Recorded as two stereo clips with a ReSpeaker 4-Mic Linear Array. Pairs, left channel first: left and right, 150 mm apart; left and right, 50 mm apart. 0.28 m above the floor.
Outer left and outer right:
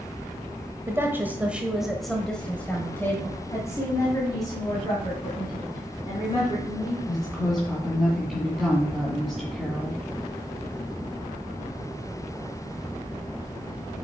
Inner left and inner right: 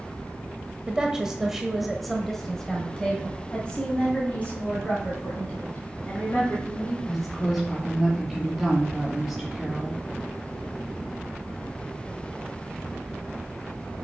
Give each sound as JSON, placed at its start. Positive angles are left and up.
{"t": 0.9, "sound": "a woman speaking", "side_deg": -20, "distance_m": 1.5}
{"t": 7.1, "sound": "a woman speaking", "side_deg": 0, "distance_m": 2.0}